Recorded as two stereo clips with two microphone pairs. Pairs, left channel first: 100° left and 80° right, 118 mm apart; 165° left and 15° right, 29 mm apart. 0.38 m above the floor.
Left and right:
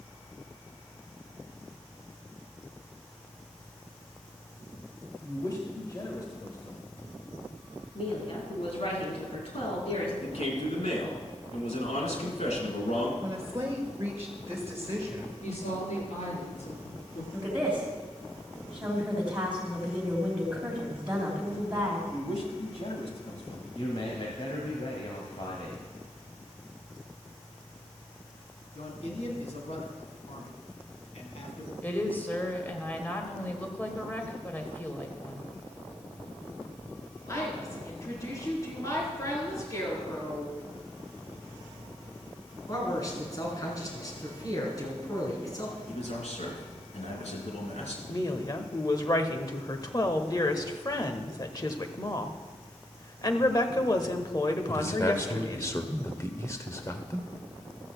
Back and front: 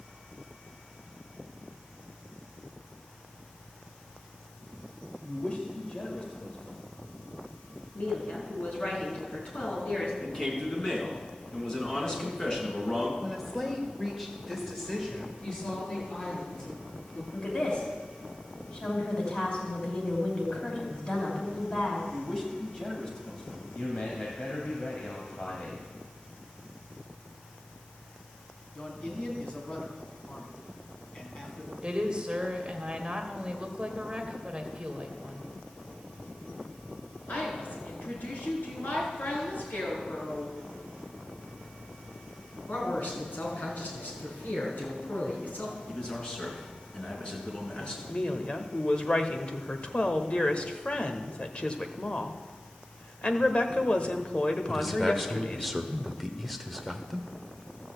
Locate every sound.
5.2 s a man speaking: 140° left, 1.8 m
8.0 s a woman speaking: 130° left, 4.5 m
10.2 s a man speaking: 105° left, 3.5 m
13.2 s a woman speaking: 125° right, 1.6 m
15.4 s a woman speaking: 105° left, 6 m
17.3 s a woman speaking: 155° right, 3 m
22.1 s a man speaking: 100° left, 3 m
23.8 s a man speaking: 125° left, 1.9 m
28.8 s a man speaking: 115° left, 3 m
31.8 s a woman speaking: 30° left, 1.8 m
37.3 s a woman speaking: 160° left, 4.5 m
42.7 s a man speaking: 160° left, 4 m
45.9 s a man speaking: 110° left, 4 m
48.1 s a woman speaking: 140° left, 1.1 m
54.7 s a man speaking: 80° left, 1.1 m